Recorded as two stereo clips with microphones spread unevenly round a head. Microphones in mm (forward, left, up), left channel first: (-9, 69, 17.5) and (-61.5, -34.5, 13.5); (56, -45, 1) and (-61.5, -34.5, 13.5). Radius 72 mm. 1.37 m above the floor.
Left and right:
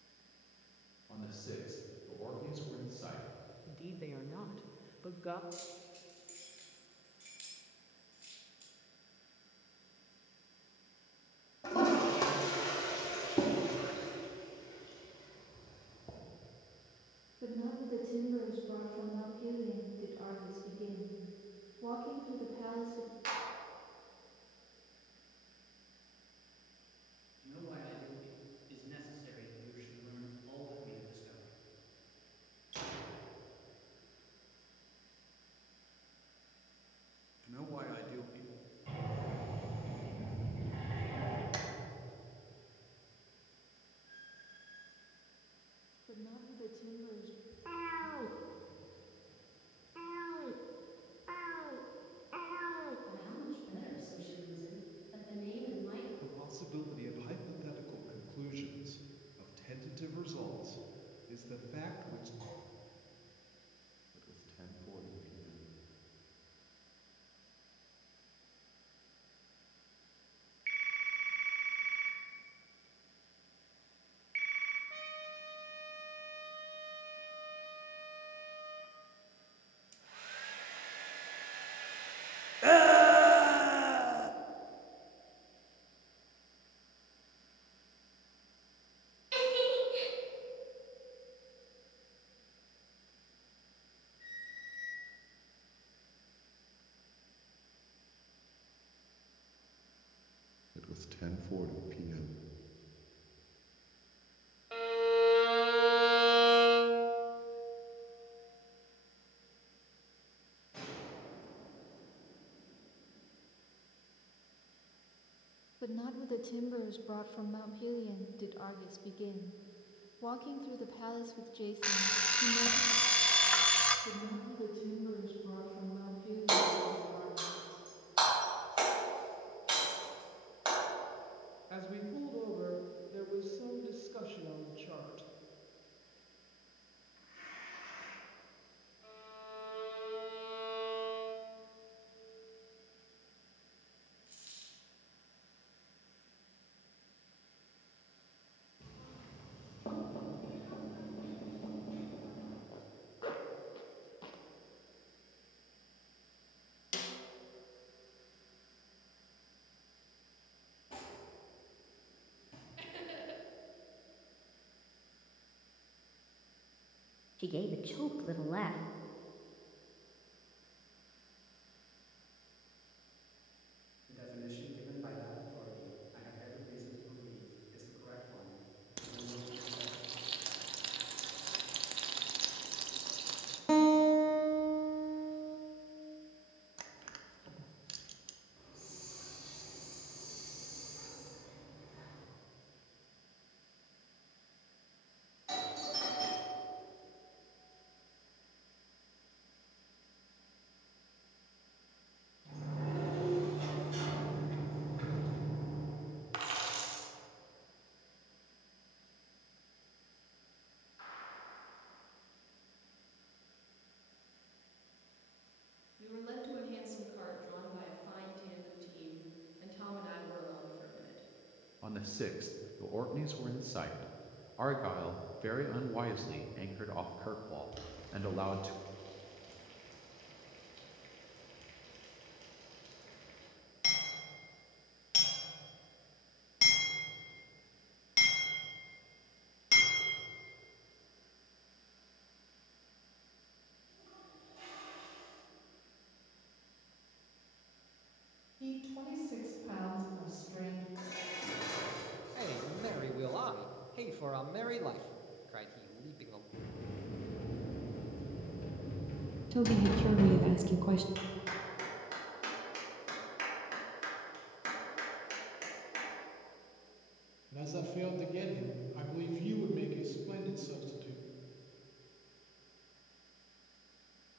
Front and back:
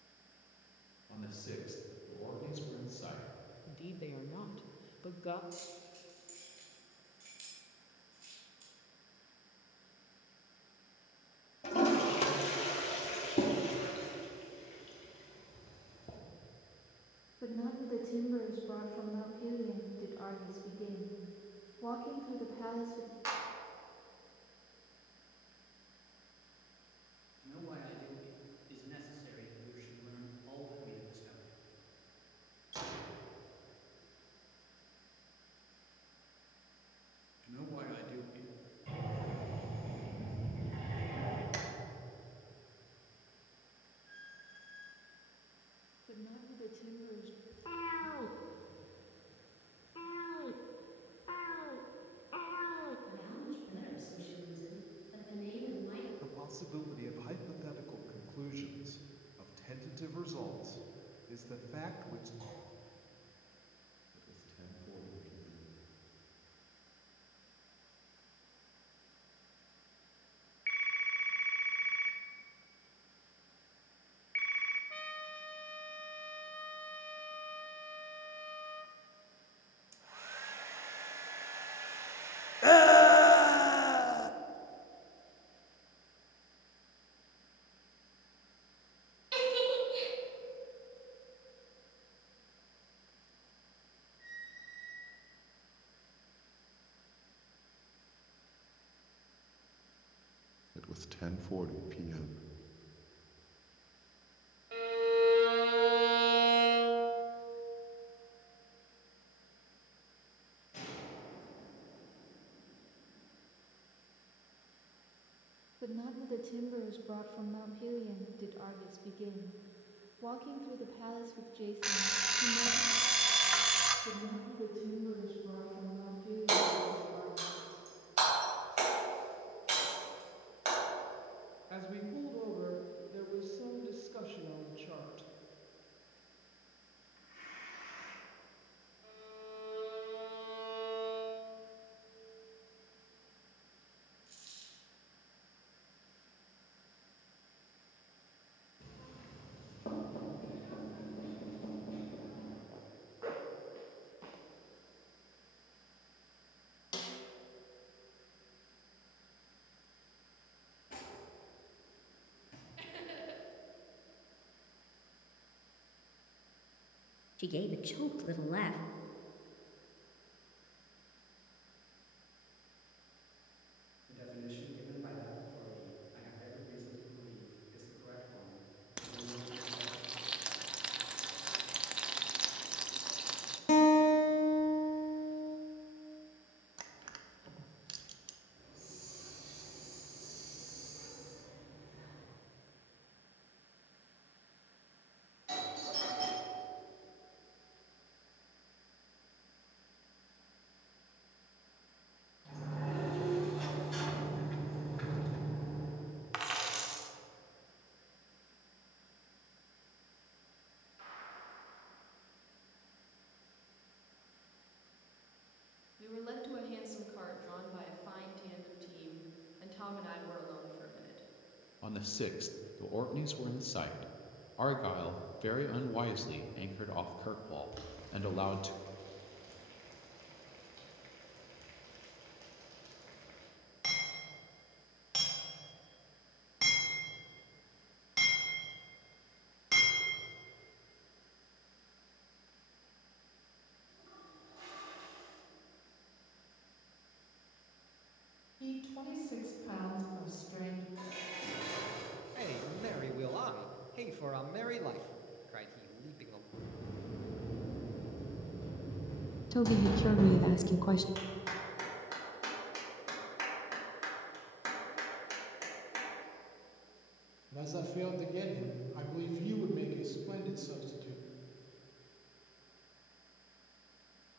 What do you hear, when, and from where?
1.1 s a man speaking: 5° left, 1.7 m; by 3.3 s 40° right, 1.7 m
3.7 s a woman speaking: 30° right, 0.6 m
5.5 s keys jangling: 170° left, 3 m
11.6 s a toilet flushing: 5° left, 1.2 m
17.4 s a woman speaking: 75° right, 1.0 m
23.2 s a clap: 120° right, 1.9 m
27.4 s a man speaking: 120° right, 3 m
32.7 s a gunshot: 125° right, 1.2 m
37.4 s a man speaking: 175° left, 1.2 m
38.9 s breathing: 155° right, 3 m
41.5 s tapping: 165° right, 1.5 m
44.1 s a squeak: 90° right, 0.9 m
46.1 s a woman speaking: straight ahead, 0.7 m
47.5 s a cat meowing: 35° right, 0.6 m
53.1 s a woman speaking: 15° right, 3 m
56.2 s a man speaking: 115° right, 1.1 m
62.4 s a clunk: 155° right, 2.5 m
64.1 s a man speaking: 165° left, 1.4 m
70.7 s a phone ringing: 80° right, 0.9 m
74.9 s a trumpet: 80° right, 0.6 m
79.9 s a hair dryer: 115° right, 0.5 m
82.6 s a shout: 55° right, 0.5 m
89.3 s a giggle: 140° right, 3 m
94.2 s a squeak: 85° left, 1.0 m
100.8 s a man speaking: 95° right, 0.6 m
104.7 s a violin: 155° left, 0.8 m
110.7 s a gunshot: 25° right, 1.6 m
115.8 s a woman speaking: 115° left, 0.5 m
121.8 s an alarm clock: 115° left, 0.5 m
124.0 s a woman speaking: 110° left, 1.9 m
126.5 s hammering: 165° right, 3 m
131.7 s a woman speaking: 150° right, 0.8 m
137.2 s tearing paper: 30° left, 2 m
139.0 s a violin: 130° left, 1.1 m
144.3 s a dropped coin: 170° left, 1.7 m
148.8 s knocking: 25° left, 1.6 m
152.7 s a zipper: 105° left, 0.9 m
156.9 s a snare drum: 55° left, 0.8 m
160.9 s cutlery clinking: 15° left, 1.3 m
162.8 s laughter: 150° right, 1.8 m
167.4 s a woman speaking: 20° right, 0.6 m
174.1 s a man speaking: straight behind, 3 m
179.0 s frying: 100° right, 0.6 m
183.7 s a guitar: 25° right, 0.8 m
186.8 s crushing: 150° right, 0.6 m
188.6 s a hiss: 145° left, 2.5 m
195.5 s a doorbell: straight behind, 3.5 m
202.4 s a sliding door: 100° right, 1.7 m
206.3 s a dropped coin: 110° right, 1.1 m
211.0 s a gunshot: 115° left, 1.8 m
216.0 s a woman speaking: 100° right, 2 m
221.8 s a man speaking: 40° right, 0.5 m
227.7 s boiling: 125° right, 2 m
233.8 s hammering: 85° left, 2 m
243.9 s a toilet flushing: 140° right, 1.9 m
248.6 s a woman speaking: 55° right, 2 m
250.9 s dishes clattering: 125° left, 2.0 m
252.3 s a man speaking: 160° right, 0.6 m
256.5 s a sliding door: 60° left, 0.9 m
259.5 s a woman speaking: 60° right, 0.6 m
261.1 s a clap: 125° right, 2.5 m
267.5 s a man speaking: 125° right, 1.5 m